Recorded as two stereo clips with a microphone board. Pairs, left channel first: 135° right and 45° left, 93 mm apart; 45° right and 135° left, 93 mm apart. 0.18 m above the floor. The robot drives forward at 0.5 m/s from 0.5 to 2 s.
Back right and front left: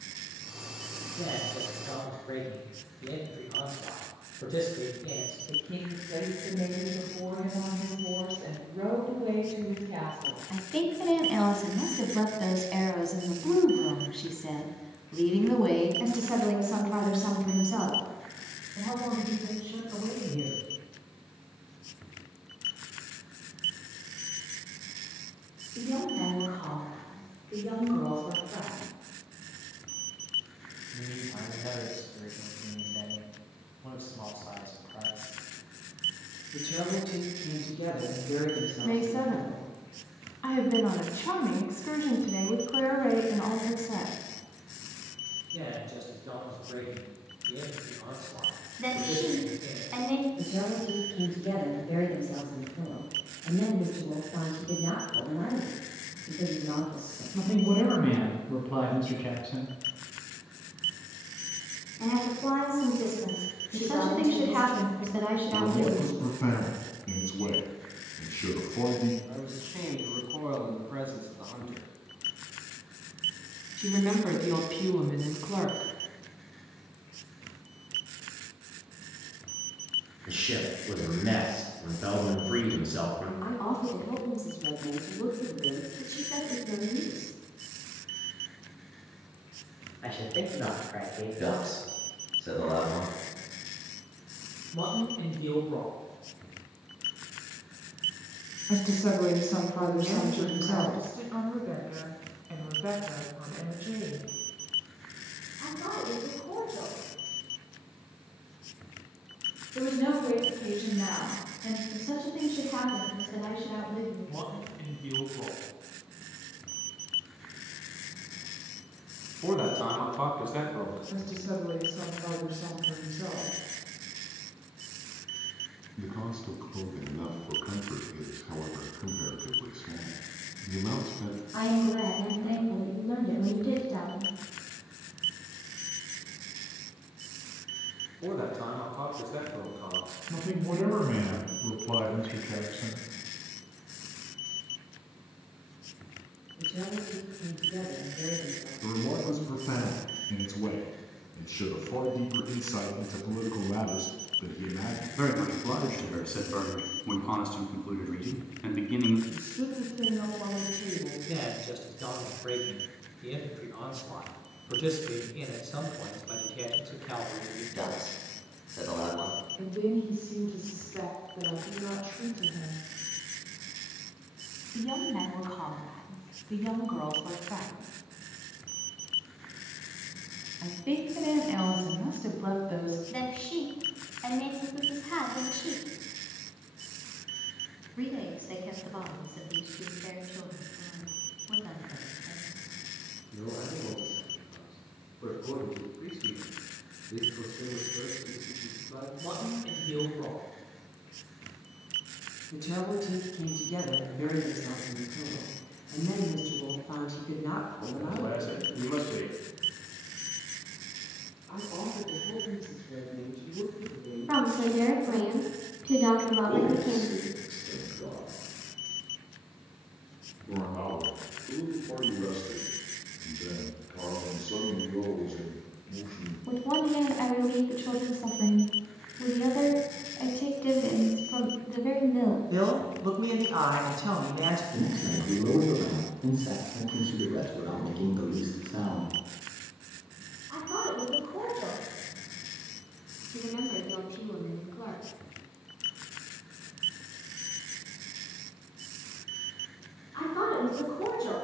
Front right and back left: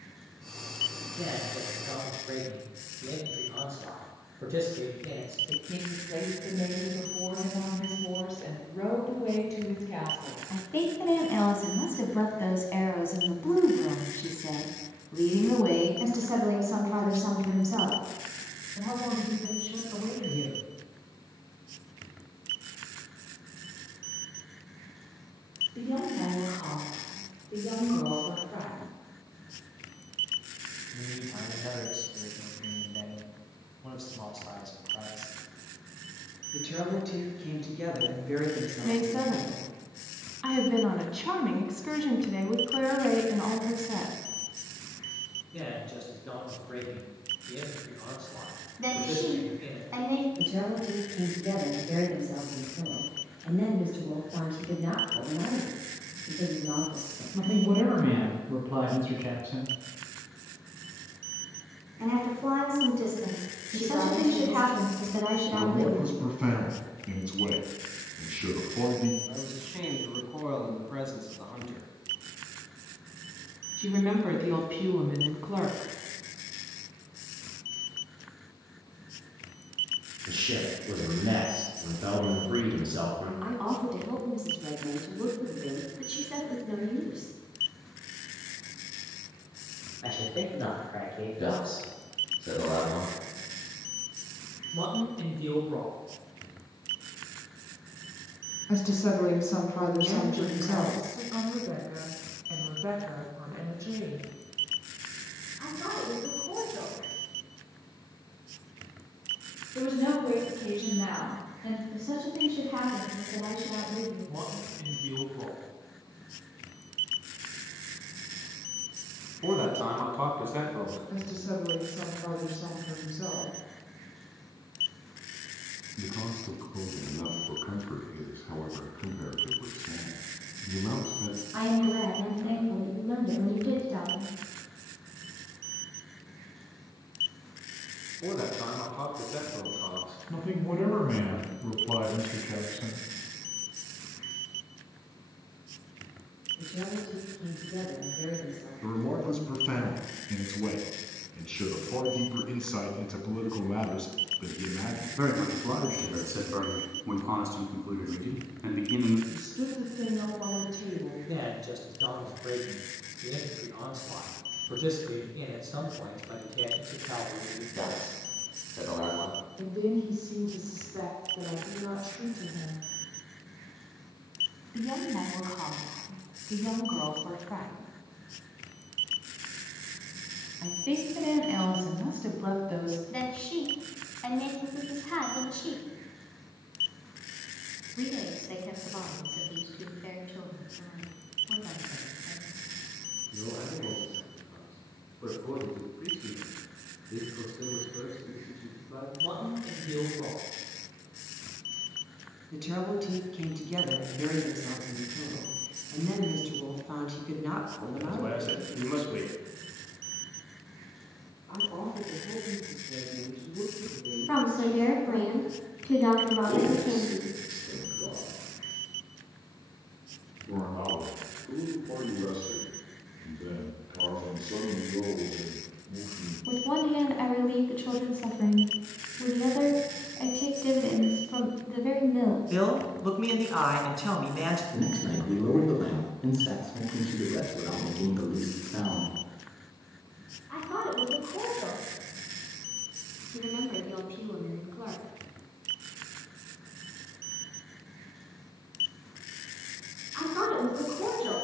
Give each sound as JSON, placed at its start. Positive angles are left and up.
{"t": 1.2, "sound": "a man speaking", "azimuth_deg": -170, "distance_m": 2.0}
{"t": 5.5, "sound": "a woman speaking", "azimuth_deg": 5, "distance_m": 2.5}
{"t": 10.5, "sound": "a woman speaking", "azimuth_deg": -50, "distance_m": 1.0}
{"t": 16.0, "sound": "a woman speaking", "azimuth_deg": 120, "distance_m": 1.5}
{"t": 18.8, "sound": "a man speaking", "azimuth_deg": 85, "distance_m": 1.2}
{"t": 25.8, "sound": "a woman speaking", "azimuth_deg": -20, "distance_m": 2.5}
{"t": 30.9, "sound": "a man speaking", "azimuth_deg": -130, "distance_m": 1.2}
{"t": 36.5, "sound": "a woman speaking", "azimuth_deg": -140, "distance_m": 2.5}
{"t": 38.8, "sound": "a woman speaking", "azimuth_deg": -140, "distance_m": 1.0}
{"t": 45.5, "sound": "a man speaking", "azimuth_deg": 30, "distance_m": 2.5}
{"t": 48.8, "sound": "a woman speaking", "azimuth_deg": 105, "distance_m": 1.3}
{"t": 50.4, "sound": "a woman speaking", "azimuth_deg": -155, "distance_m": 3.5}
{"t": 57.3, "sound": "a man speaking", "azimuth_deg": 160, "distance_m": 1.3}
{"t": 62.0, "sound": "a woman speaking", "azimuth_deg": 175, "distance_m": 2.0}
{"t": 63.7, "sound": "a woman speaking", "azimuth_deg": 100, "distance_m": 1.3}
{"t": 65.5, "sound": "a man speaking", "azimuth_deg": -160, "distance_m": 1.2}
{"t": 69.2, "sound": "a man speaking", "azimuth_deg": 60, "distance_m": 1.1}
{"t": 73.8, "sound": "a woman speaking", "azimuth_deg": 110, "distance_m": 1.1}
{"t": 80.3, "sound": "a man speaking", "azimuth_deg": 125, "distance_m": 2.0}
{"t": 83.4, "sound": "a woman speaking", "azimuth_deg": -155, "distance_m": 1.4}
{"t": 90.0, "sound": "a man speaking", "azimuth_deg": -70, "distance_m": 3.0}
{"t": 91.4, "sound": "a man speaking", "azimuth_deg": -50, "distance_m": 3.0}
{"t": 94.7, "sound": "a man speaking", "azimuth_deg": -170, "distance_m": 2.0}
{"t": 98.7, "sound": "a woman speaking", "azimuth_deg": -85, "distance_m": 1.4}
{"t": 100.0, "sound": "a woman speaking", "azimuth_deg": 100, "distance_m": 1.4}
{"t": 105.6, "sound": "a woman speaking", "azimuth_deg": -135, "distance_m": 2.5}
{"t": 109.8, "sound": "a woman speaking", "azimuth_deg": -75, "distance_m": 3.0}
{"t": 111.9, "sound": "a woman speaking", "azimuth_deg": 160, "distance_m": 1.5}
{"t": 114.3, "sound": "a man speaking", "azimuth_deg": 155, "distance_m": 1.1}
{"t": 119.4, "sound": "a man speaking", "azimuth_deg": 100, "distance_m": 1.4}
{"t": 121.1, "sound": "a woman speaking", "azimuth_deg": 5, "distance_m": 2.0}
{"t": 126.0, "sound": "a man speaking", "azimuth_deg": -25, "distance_m": 1.1}
{"t": 131.5, "sound": "a woman speaking", "azimuth_deg": -165, "distance_m": 2.5}
{"t": 138.2, "sound": "a man speaking", "azimuth_deg": 30, "distance_m": 1.3}
{"t": 140.3, "sound": "a man speaking", "azimuth_deg": -5, "distance_m": 1.2}
{"t": 146.6, "sound": "a woman speaking", "azimuth_deg": -65, "distance_m": 3.5}
{"t": 148.8, "sound": "a man speaking", "azimuth_deg": -125, "distance_m": 1.2}
{"t": 155.2, "sound": "a man speaking", "azimuth_deg": 155, "distance_m": 1.1}
{"t": 159.3, "sound": "a woman speaking", "azimuth_deg": 105, "distance_m": 1.6}
{"t": 161.3, "sound": "a man speaking", "azimuth_deg": 130, "distance_m": 1.4}
{"t": 167.7, "sound": "a man speaking", "azimuth_deg": -25, "distance_m": 1.2}
{"t": 169.6, "sound": "a woman speaking", "azimuth_deg": 110, "distance_m": 1.9}
{"t": 174.7, "sound": "a woman speaking", "azimuth_deg": -50, "distance_m": 1.0}
{"t": 180.6, "sound": "a woman speaking", "azimuth_deg": 85, "distance_m": 1.0}
{"t": 183.1, "sound": "a woman speaking", "azimuth_deg": -90, "distance_m": 1.0}
{"t": 188.0, "sound": "a woman speaking", "azimuth_deg": 0, "distance_m": 1.2}
{"t": 193.3, "sound": "a man speaking", "azimuth_deg": -105, "distance_m": 2.0}
{"t": 199.2, "sound": "a man speaking", "azimuth_deg": 130, "distance_m": 2.5}
{"t": 202.5, "sound": "a woman speaking", "azimuth_deg": -140, "distance_m": 1.5}
{"t": 208.0, "sound": "a man speaking", "azimuth_deg": -130, "distance_m": 1.3}
{"t": 211.5, "sound": "a woman speaking", "azimuth_deg": -75, "distance_m": 3.0}
{"t": 214.3, "sound": "a woman speaking", "azimuth_deg": -10, "distance_m": 1.4}
{"t": 216.5, "sound": "a man speaking", "azimuth_deg": -65, "distance_m": 2.5}
{"t": 220.5, "sound": "a man speaking", "azimuth_deg": 145, "distance_m": 3.0}
{"t": 226.5, "sound": "a woman speaking", "azimuth_deg": -95, "distance_m": 1.1}
{"t": 232.5, "sound": "a man speaking", "azimuth_deg": 45, "distance_m": 1.4}
{"t": 234.7, "sound": "a man speaking", "azimuth_deg": 40, "distance_m": 1.9}
{"t": 240.5, "sound": "a woman speaking", "azimuth_deg": 30, "distance_m": 1.5}
{"t": 243.3, "sound": "a woman speaking", "azimuth_deg": -175, "distance_m": 1.4}
{"t": 250.1, "sound": "a woman speaking", "azimuth_deg": -150, "distance_m": 2.5}